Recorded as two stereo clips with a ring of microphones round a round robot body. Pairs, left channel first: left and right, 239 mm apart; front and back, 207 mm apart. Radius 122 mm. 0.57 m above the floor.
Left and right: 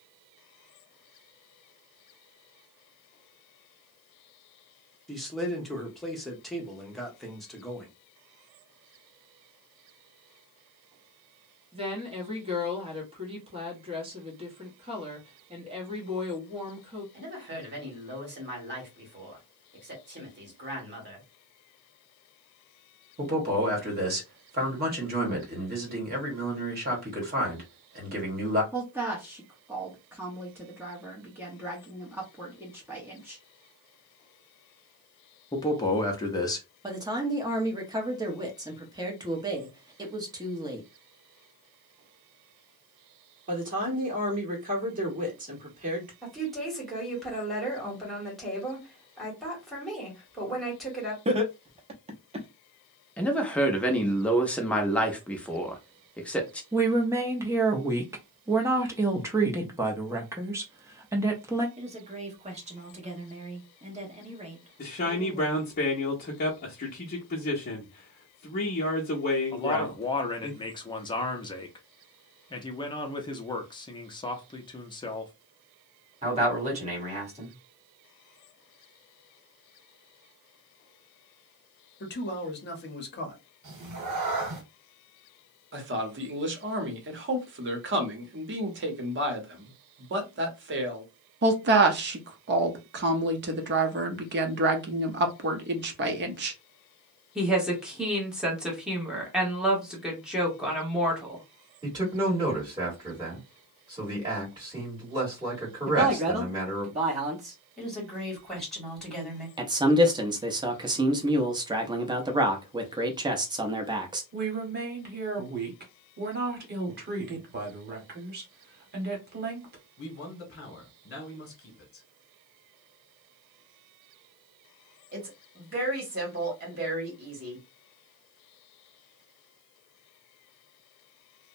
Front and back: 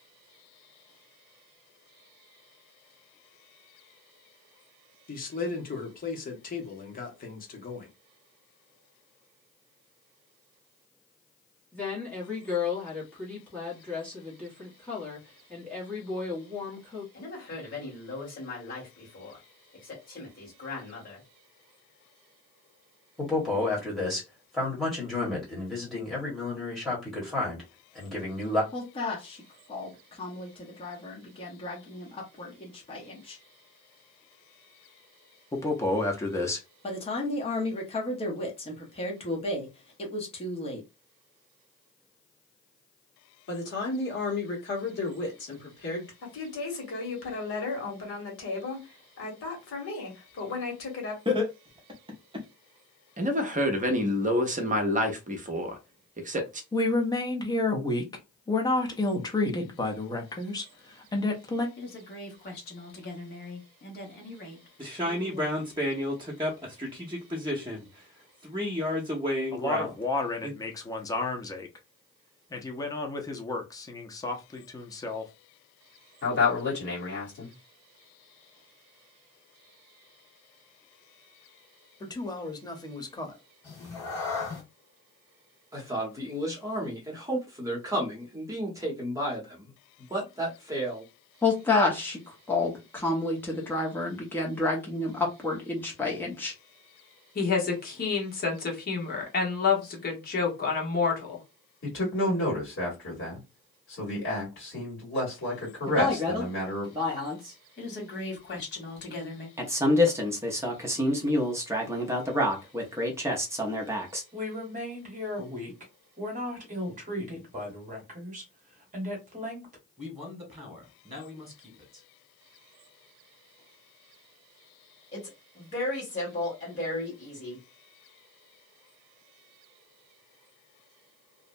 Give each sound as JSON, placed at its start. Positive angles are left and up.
{"t": 5.1, "sound": "a man speaking", "azimuth_deg": 0, "distance_m": 0.8}
{"t": 11.7, "sound": "a woman speaking", "azimuth_deg": -75, "distance_m": 1.1}
{"t": 17.1, "sound": "a woman speaking", "azimuth_deg": -50, "distance_m": 1.5}
{"t": 23.2, "sound": "a man speaking", "azimuth_deg": -90, "distance_m": 1.3}
{"t": 28.7, "sound": "a woman speaking", "azimuth_deg": -20, "distance_m": 0.8}
{"t": 35.5, "sound": "a man speaking", "azimuth_deg": 50, "distance_m": 0.7}
{"t": 36.8, "sound": "a woman speaking", "azimuth_deg": -30, "distance_m": 0.9}
{"t": 43.5, "sound": "a woman speaking", "azimuth_deg": -35, "distance_m": 1.4}
{"t": 46.2, "sound": "a woman speaking", "azimuth_deg": 0, "distance_m": 1.4}
{"t": 51.2, "sound": "laughter", "azimuth_deg": -135, "distance_m": 0.7}
{"t": 53.2, "sound": "a woman speaking", "azimuth_deg": 170, "distance_m": 0.6}
{"t": 56.7, "sound": "a woman speaking", "azimuth_deg": -30, "distance_m": 0.6}
{"t": 61.8, "sound": "a woman speaking", "azimuth_deg": -35, "distance_m": 1.1}
{"t": 64.8, "sound": "a man speaking", "azimuth_deg": 120, "distance_m": 0.7}
{"t": 69.5, "sound": "a man speaking", "azimuth_deg": 50, "distance_m": 0.6}
{"t": 76.2, "sound": "a man speaking", "azimuth_deg": -30, "distance_m": 1.8}
{"t": 82.0, "sound": "a man speaking", "azimuth_deg": 65, "distance_m": 0.8}
{"t": 83.6, "sound": "a cat meowing", "azimuth_deg": -80, "distance_m": 1.0}
{"t": 85.7, "sound": "a man speaking", "azimuth_deg": -110, "distance_m": 0.9}
{"t": 91.4, "sound": "a woman speaking", "azimuth_deg": -75, "distance_m": 0.7}
{"t": 97.3, "sound": "a woman speaking", "azimuth_deg": -5, "distance_m": 1.0}
{"t": 101.8, "sound": "a man speaking", "azimuth_deg": -20, "distance_m": 1.8}
{"t": 105.9, "sound": "a man speaking", "azimuth_deg": -130, "distance_m": 0.8}
{"t": 107.8, "sound": "a woman speaking", "azimuth_deg": 0, "distance_m": 1.8}
{"t": 109.6, "sound": "a man speaking", "azimuth_deg": -125, "distance_m": 0.6}
{"t": 114.3, "sound": "a woman speaking", "azimuth_deg": -130, "distance_m": 1.1}
{"t": 120.0, "sound": "a man speaking", "azimuth_deg": 100, "distance_m": 1.3}
{"t": 125.1, "sound": "a woman speaking", "azimuth_deg": -50, "distance_m": 1.6}